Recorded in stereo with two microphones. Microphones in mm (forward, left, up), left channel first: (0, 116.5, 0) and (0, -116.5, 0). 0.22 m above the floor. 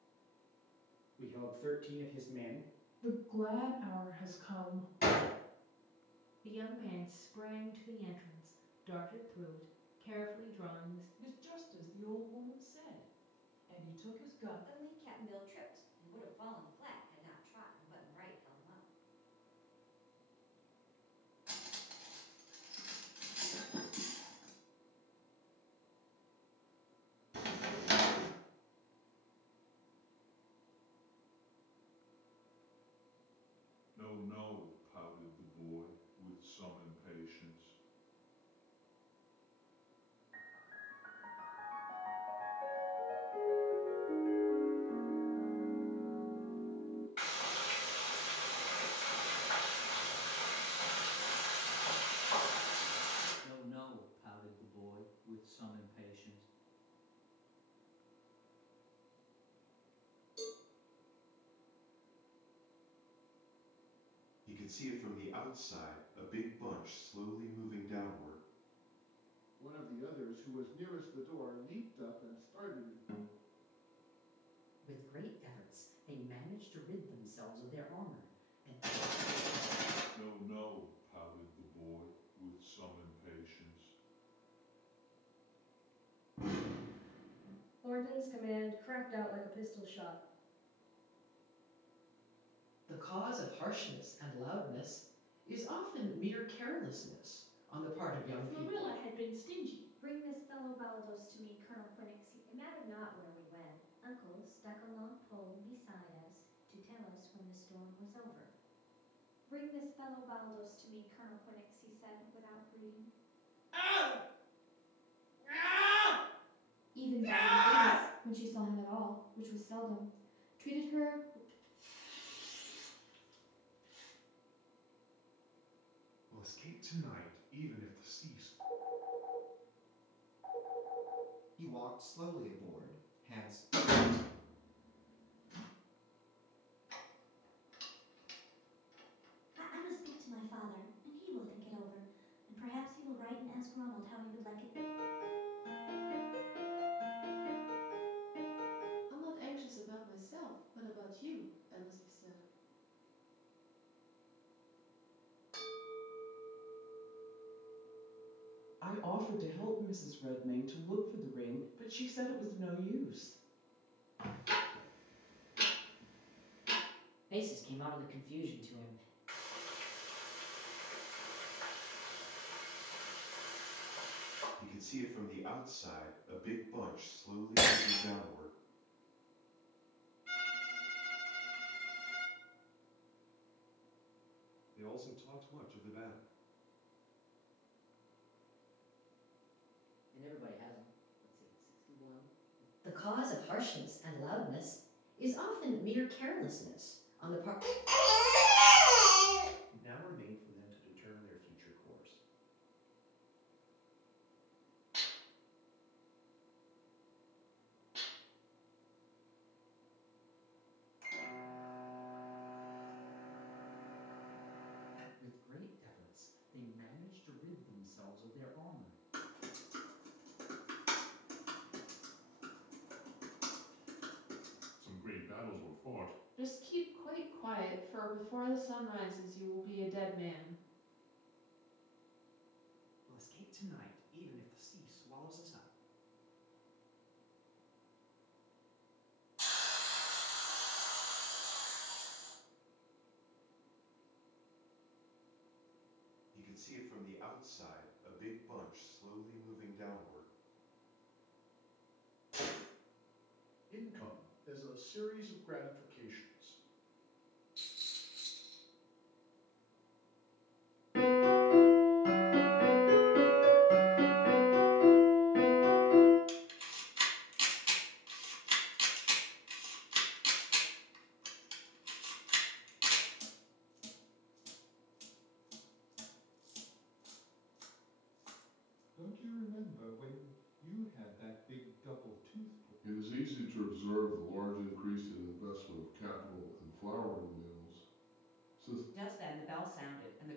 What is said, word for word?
We held thirteen of his men. The glad hour has come. The young man sprang to the entrance, darted through it, carefully drawing this. It is just as the old woman said. And he took his gun. Suddenly Captain Bill tripped and would have fallen flat had not Trot and Button Bright held him up. No, no, pouted the boy with some impatience. No, no, pouted the boy with some impatience. He could see it from the outside, a big bunch slowly moving downward. One of the others, who was nearest the door, leaped up and started it. With great efforts, they managed to rid themselves of their armor. And no, no, pouted the boy with some impatience. Thornton's command cracked out like a pistol shot. The cause of harshness and loudness is often mere carelessness on the part of young people. Marilla had been stingy. Bring this fellow Baldos to me, Colonel Quinix. It mattered not where we went. Uncle stuck a long pole beside us to tell us when the storm was over. Bring this fellow Baldos to me, Colonel Quinix, he said, without greeting. Ah! Ah! Even Violet Davis, when she saw him at all, which was seldom, treated her... We'll escape tonight, even if the seas... He walked slowly aboard, hands... I, I must speak to my father, and he will think it over. And perhaps he will write and ask Ronald how he would like it. I'm not anxious about myself, but about you, Elvisy said. I offered to help Missus Redming to look for the ring, but she said it was no use. Faces came out of the confusion to him. He could see it from the outside, a big bunch slowly moving downward. They also talked much of the battle. And everybody has them. Let's see, sixty-one. The cause of harshness and loudness is often mere carelessness on the part... It now remained for them to determine their future course. With great efforts, they managed to rid themselves of their armor. Some great battles were fought. Just keep quite quiet, for before the sun rises you will be a dead man. We'll escape tonight, even if the sea swallows us up. He could see it from the outside, a big bunch slowly moving downward. Income is a series of gratifications. Don't you remember when you had that big double tooth? It is easy to observe the large increase in investment of capital in flouring mills. Since just then the bell sounded, and the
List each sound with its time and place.
1.2 s a man speaking: 35° left (ahead or behind), 1.4 m; by 2.7 s 30° right (ahead or behind), 1.4 m
3.0 s a woman speaking: 5° right (ahead or behind), 1.2 m
5.0 s a gunshot: 40° left (ahead or behind), 1.0 m
6.4 s a woman speaking: centre (ahead or behind), 1.3 m
11.2 s a woman speaking: 20° left (ahead or behind), 1.9 m
14.7 s a woman speaking: 35° left (ahead or behind), 1.9 m
21.5 s cutlery clinking: 5° right (ahead or behind), 0.6 m
27.3 s a crack: 50° right (ahead or behind), 0.5 m
34.0 s a man speaking: 10° right (ahead or behind), 1.7 m
40.3 s a piano: 10° right (ahead or behind), 0.7 m
47.2 s frying: 35° left (ahead or behind), 1.9 m
53.4 s a man speaking: 5° right (ahead or behind), 1.8 m
60.4 s a cowbell: 5° left (ahead or behind), 1.7 m
64.5 s a man speaking: 25° right (ahead or behind), 1.7 m
69.6 s a man speaking: 20° right (ahead or behind), 1.7 m
73.1 s a guitar: 50° left (ahead or behind), 0.7 m
74.8 s a man speaking: 35° left (ahead or behind), 1.8 m
78.8 s typing on a keyboard: 10° right (ahead or behind), 1.1 m
80.1 s a man speaking: 30° left (ahead or behind), 1.4 m
86.4 s an explosion: 10° right (ahead or behind), 0.8 m
87.8 s a woman speaking: centre (ahead or behind), 1.3 m
92.9 s a woman speaking: 10° right (ahead or behind), 1.2 m
98.4 s a woman speaking: 20° left (ahead or behind), 1.3 m
100.0 s a woman speaking: 35° left (ahead or behind), 1.9 m
102.5 s a woman speaking: 20° left (ahead or behind), 1.6 m
104.0 s a woman speaking: 10° left (ahead or behind), 1.9 m
109.5 s a woman speaking: 20° left (ahead or behind), 1.2 m
113.7 s a scream: centre (ahead or behind), 1.5 m
117.0 s a woman speaking: 40° left (ahead or behind), 1.8 m
121.5 s tearing paper: 15° left (ahead or behind), 1.8 m
126.3 s a man speaking: 20° left (ahead or behind), 1.8 m
128.6 s a phone ringing: 10° left (ahead or behind), 1.8 m
131.6 s a man speaking: 5° right (ahead or behind), 1.3 m
133.7 s a door slam: 60° left (ahead or behind), 1.4 m
136.9 s keys jangling: 55° left (ahead or behind), 1.3 m
139.6 s a woman speaking: 15° right (ahead or behind), 1.8 m
144.8 s a piano: 35° left (ahead or behind), 1.6 m
149.1 s a woman speaking: 45° right (ahead or behind), 1.6 m
155.5 s a bell: 10° left (ahead or behind), 1.9 m
158.8 s a woman speaking: 15° left (ahead or behind), 1.0 m
164.2 s ticking: 45° right (ahead or behind), 1.1 m
167.3 s a man speaking: 40° left (ahead or behind), 1.4 m
169.3 s frying: 15° left (ahead or behind), 1.9 m
174.6 s a man speaking: 30° left (ahead or behind), 2.0 m
177.6 s breaking glass: 45° left (ahead or behind), 1.0 m
180.3 s a violin: 10° right (ahead or behind), 1.0 m
184.8 s a man speaking: 5° left (ahead or behind), 1.9 m
190.1 s a man speaking: 35° left (ahead or behind), 1.5 m
192.8 s a woman speaking: 15° left (ahead or behind), 1.4 m
197.6 s a baby crying: 10° left (ahead or behind), 0.9 m
199.7 s a man speaking: 25° left (ahead or behind), 1.2 m
204.9 s dishes clattering: 30° right (ahead or behind), 0.7 m
211.0 s a microwave: 40° right (ahead or behind), 1.0 m
215.2 s a man speaking: 10° right (ahead or behind), 1.9 m
219.1 s typing on a keyboard: 10° right (ahead or behind), 1.2 m
224.8 s a man speaking: 15° right (ahead or behind), 1.5 m
226.4 s a woman speaking: 20° left (ahead or behind), 1.0 m
233.1 s a man speaking: centre (ahead or behind), 1.9 m
239.4 s a hiss: 10° left (ahead or behind), 1.1 m
246.3 s a man speaking: 20° right (ahead or behind), 1.5 m
252.3 s a gunshot: 25° left (ahead or behind), 1.0 m
253.7 s a man speaking: 10° left (ahead or behind), 1.9 m
257.6 s a rattle: 50° right (ahead or behind), 1.6 m
260.9 s a piano: 45° left (ahead or behind), 0.9 m
266.3 s a camera shutter: 25° right (ahead or behind), 0.6 m
273.2 s a dropped coin: 30° right (ahead or behind), 0.5 m
279.0 s a man speaking: 10° left (ahead or behind), 1.6 m
282.8 s a man speaking: 30° right (ahead or behind), 1.7 m
288.9 s a woman speaking: 10° left (ahead or behind), 1.2 m